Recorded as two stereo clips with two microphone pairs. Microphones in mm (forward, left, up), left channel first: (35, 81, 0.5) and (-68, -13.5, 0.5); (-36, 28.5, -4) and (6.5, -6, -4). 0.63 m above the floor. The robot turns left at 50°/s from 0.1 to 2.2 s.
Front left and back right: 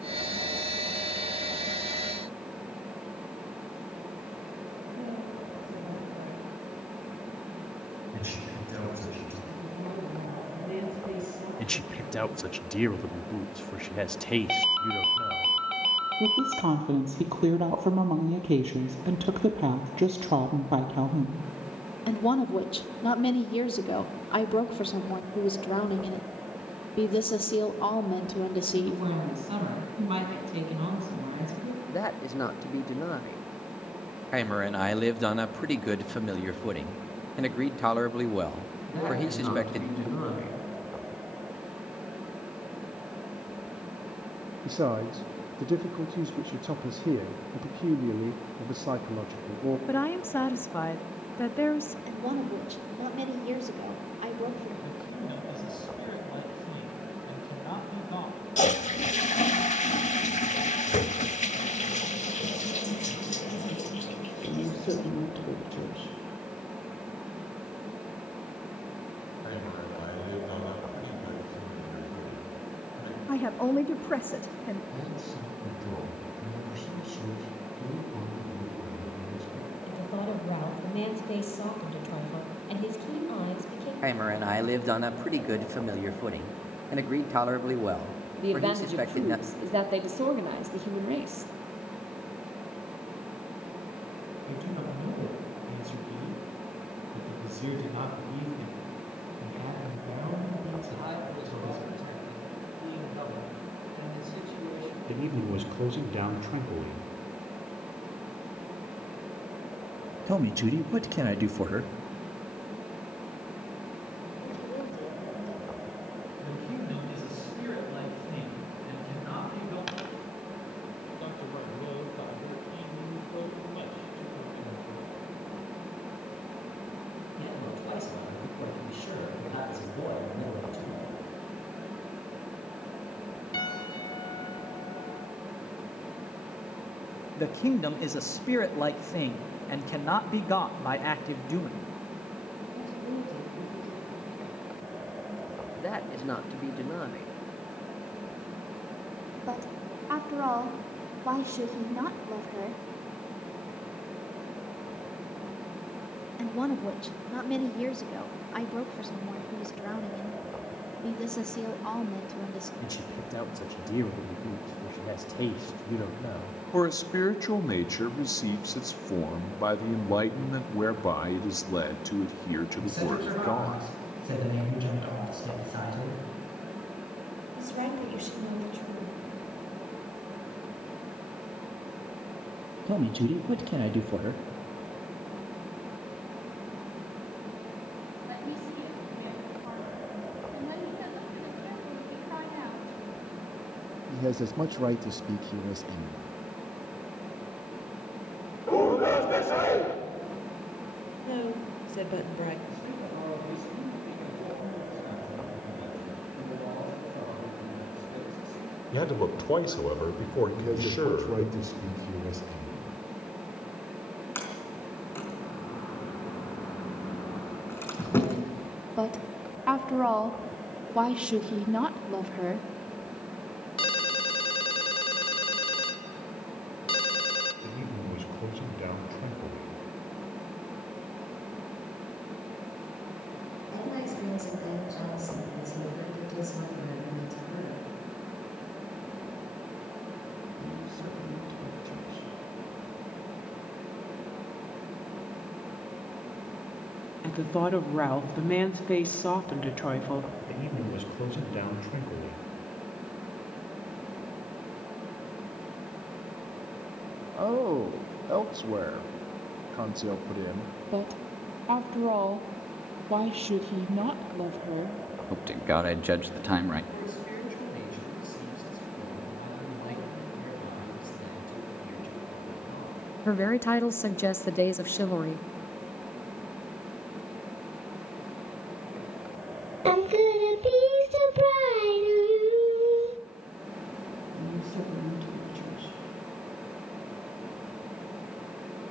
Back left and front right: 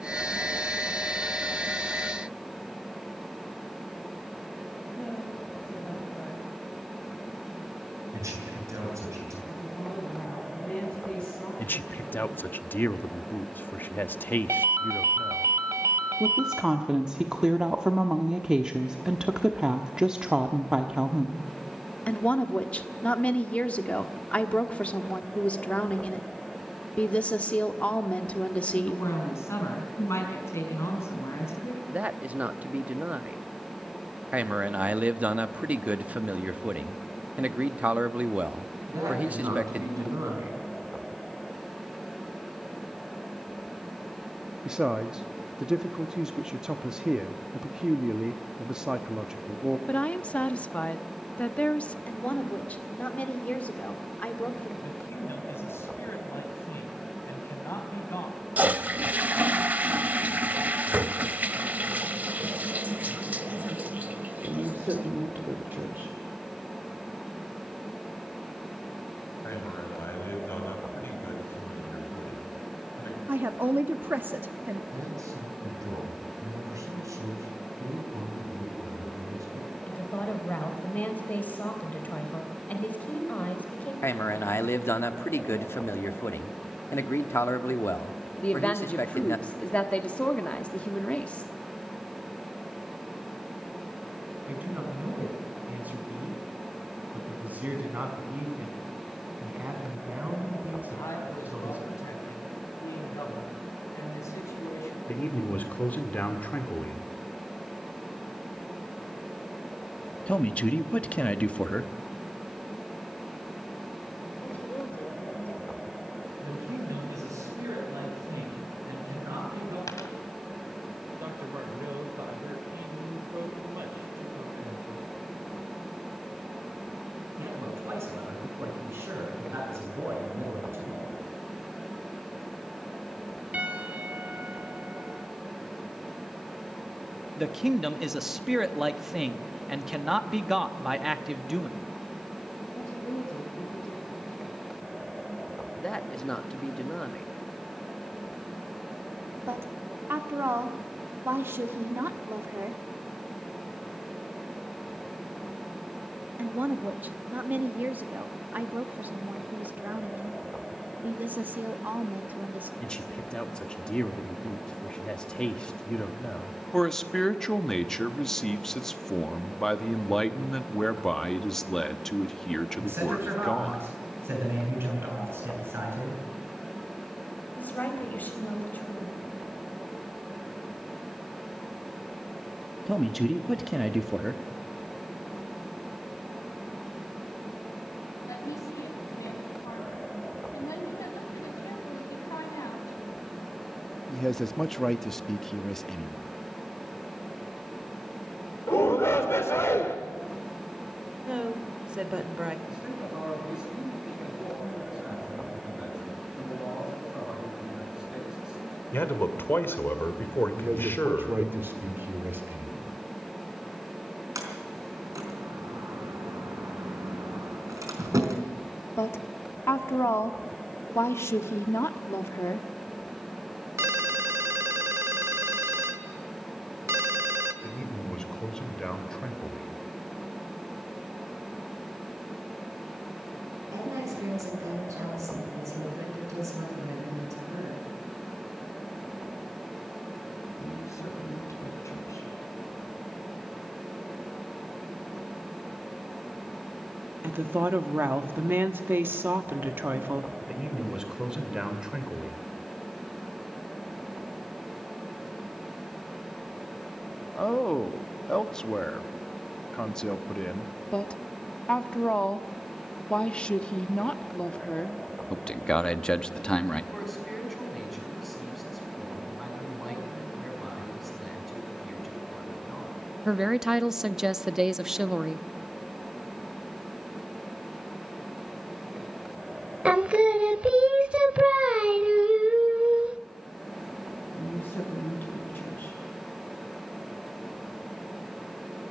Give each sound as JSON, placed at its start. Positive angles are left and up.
{"t": 4.9, "sound": "a woman speaking", "azimuth_deg": -150, "distance_m": 4.0}
{"t": 8.1, "sound": "a man speaking", "azimuth_deg": -65, "distance_m": 9.0}
{"t": 9.5, "sound": "a woman speaking", "azimuth_deg": -150, "distance_m": 4.5}
{"t": 11.6, "sound": "a man speaking", "azimuth_deg": 120, "distance_m": 0.7}
{"t": 14.5, "sound": "a ringtone", "azimuth_deg": -55, "distance_m": 0.9}
{"t": 16.2, "sound": "a woman speaking", "azimuth_deg": -110, "distance_m": 1.0}
{"t": 22.1, "sound": "a woman speaking", "azimuth_deg": 80, "distance_m": 1.2}
{"t": 28.8, "sound": "a woman speaking", "azimuth_deg": 175, "distance_m": 5.5}
{"t": 31.9, "sound": "a woman speaking", "azimuth_deg": 0, "distance_m": 0.7}
{"t": 34.3, "sound": "a man speaking", "azimuth_deg": -40, "distance_m": 0.6}
{"t": 38.9, "sound": "a woman speaking", "azimuth_deg": -40, "distance_m": 6.5}
{"t": 44.6, "sound": "a man speaking", "azimuth_deg": -110, "distance_m": 0.7}
{"t": 49.9, "sound": "a woman speaking", "azimuth_deg": 100, "distance_m": 0.6}
{"t": 52.1, "sound": "a woman speaking", "azimuth_deg": -160, "distance_m": 2.0}
{"t": 54.8, "sound": "a man speaking", "azimuth_deg": 100, "distance_m": 4.0}
{"t": 58.6, "sound": "a toilet flushing", "azimuth_deg": 20, "distance_m": 0.7}
{"t": 64.4, "sound": "a woman speaking", "azimuth_deg": 5, "distance_m": 1.7}
{"t": 69.4, "sound": "a man speaking", "azimuth_deg": 100, "distance_m": 4.5}
{"t": 73.3, "sound": "a woman speaking", "azimuth_deg": -25, "distance_m": 0.8}
{"t": 74.9, "sound": "a man speaking", "azimuth_deg": -50, "distance_m": 5.5}
{"t": 79.9, "sound": "a woman speaking", "azimuth_deg": 80, "distance_m": 3.5}
{"t": 84.0, "sound": "a man speaking", "azimuth_deg": 155, "distance_m": 1.1}
{"t": 88.4, "sound": "a woman speaking", "azimuth_deg": -160, "distance_m": 0.9}
{"t": 94.5, "sound": "a man speaking", "azimuth_deg": -100, "distance_m": 4.5}
{"t": 100.9, "sound": "a man speaking", "azimuth_deg": 170, "distance_m": 5.5}
{"t": 105.1, "sound": "a man speaking", "azimuth_deg": -165, "distance_m": 1.7}
{"t": 110.3, "sound": "a man speaking", "azimuth_deg": 175, "distance_m": 0.9}
{"t": 114.4, "sound": "a woman speaking", "azimuth_deg": 85, "distance_m": 3.0}
{"t": 116.4, "sound": "a man speaking", "azimuth_deg": -45, "distance_m": 9.0}
{"t": 119.9, "sound": "a dropped coin", "azimuth_deg": 135, "distance_m": 1.8}
{"t": 121.2, "sound": "a man speaking", "azimuth_deg": 5, "distance_m": 2.0}
{"t": 127.4, "sound": "a man speaking", "azimuth_deg": 0, "distance_m": 8.0}
{"t": 133.5, "sound": "a piano", "azimuth_deg": 5, "distance_m": 1.4}
{"t": 137.4, "sound": "a man speaking", "azimuth_deg": 35, "distance_m": 0.9}
{"t": 142.7, "sound": "a woman speaking", "azimuth_deg": -165, "distance_m": 7.0}
{"t": 145.8, "sound": "a woman speaking", "azimuth_deg": 95, "distance_m": 0.8}
{"t": 149.5, "sound": "a woman speaking", "azimuth_deg": -70, "distance_m": 1.4}
{"t": 156.4, "sound": "a woman speaking", "azimuth_deg": -35, "distance_m": 0.8}
{"t": 162.8, "sound": "a man speaking", "azimuth_deg": 80, "distance_m": 0.9}
{"t": 166.7, "sound": "a man speaking", "azimuth_deg": 70, "distance_m": 0.9}
{"t": 172.8, "sound": "a man speaking", "azimuth_deg": -85, "distance_m": 7.5}
{"t": 177.6, "sound": "a woman speaking", "azimuth_deg": -160, "distance_m": 4.0}
{"t": 182.9, "sound": "a man speaking", "azimuth_deg": -130, "distance_m": 0.8}
{"t": 188.2, "sound": "a woman speaking", "azimuth_deg": 150, "distance_m": 4.5}
{"t": 194.1, "sound": "a man speaking", "azimuth_deg": -145, "distance_m": 0.6}
{"t": 198.7, "sound": "a shout", "azimuth_deg": 110, "distance_m": 2.5}
{"t": 201.2, "sound": "a woman speaking", "azimuth_deg": 35, "distance_m": 1.6}
{"t": 202.7, "sound": "a man speaking", "azimuth_deg": -115, "distance_m": 6.5}
{"t": 208.9, "sound": "a man speaking", "azimuth_deg": 95, "distance_m": 1.9}
{"t": 210.5, "sound": "a man speaking", "azimuth_deg": -75, "distance_m": 2.0}
{"t": 214.3, "sound": "a sliding door", "azimuth_deg": -30, "distance_m": 4.0}
{"t": 219.0, "sound": "a woman speaking", "azimuth_deg": 140, "distance_m": 1.2}
{"t": 223.8, "sound": "a ringtone", "azimuth_deg": -5, "distance_m": 1.1}
{"t": 227.6, "sound": "a man speaking", "azimuth_deg": -140, "distance_m": 2.5}
{"t": 233.7, "sound": "a woman speaking", "azimuth_deg": -25, "distance_m": 8.0}
{"t": 240.6, "sound": "a woman speaking", "azimuth_deg": 160, "distance_m": 6.0}
{"t": 247.2, "sound": "a woman speaking", "azimuth_deg": -30, "distance_m": 1.2}
{"t": 250.5, "sound": "a man speaking", "azimuth_deg": 35, "distance_m": 2.5}
{"t": 257.4, "sound": "a man speaking", "azimuth_deg": -155, "distance_m": 0.8}
{"t": 260.9, "sound": "a woman speaking", "azimuth_deg": -155, "distance_m": 0.8}
{"t": 265.3, "sound": "a man speaking", "azimuth_deg": 170, "distance_m": 0.8}
{"t": 266.9, "sound": "a man speaking", "azimuth_deg": 50, "distance_m": 4.5}
{"t": 273.2, "sound": "a woman speaking", "azimuth_deg": 30, "distance_m": 0.5}
{"t": 279.9, "sound": "singing", "azimuth_deg": -110, "distance_m": 0.5}
{"t": 284.3, "sound": "a woman speaking", "azimuth_deg": -165, "distance_m": 8.5}